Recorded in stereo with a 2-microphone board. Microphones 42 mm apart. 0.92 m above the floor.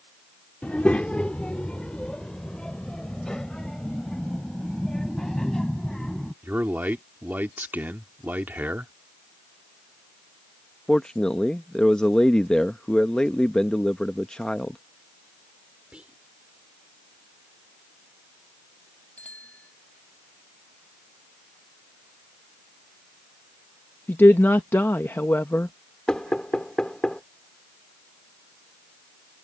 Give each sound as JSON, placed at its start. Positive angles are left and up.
{"t": 0.6, "sound": "a child speaking", "side_deg": 35}
{"t": 6.4, "sound": "a man speaking", "side_deg": -45}
{"t": 10.9, "sound": "a man speaking", "side_deg": 20}
{"t": 15.9, "sound": "whispering", "side_deg": -25}
{"t": 19.2, "sound": "a bicycle bell", "side_deg": 30}
{"t": 24.1, "sound": "a woman speaking", "side_deg": 60}
{"t": 26.1, "sound": "knocking", "side_deg": 20}